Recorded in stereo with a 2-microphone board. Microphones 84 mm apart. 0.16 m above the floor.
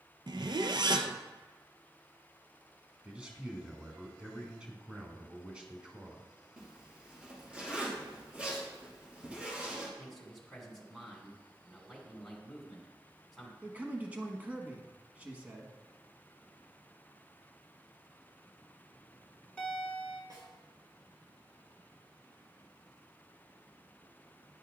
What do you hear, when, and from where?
0.3 s a zipper: 65° right (ahead or behind), 0.5 m
3.0 s a man speaking: 10° right (ahead or behind), 1.1 m
6.6 s a zipper: 15° right (ahead or behind), 2.5 m
10.0 s a man speaking: 5° left (ahead or behind), 1.7 m
13.6 s a man speaking: 20° right (ahead or behind), 1.1 m
18.9 s a bell: 15° left (ahead or behind), 1.5 m
20.3 s a snare drum: 50° right (ahead or behind), 1.9 m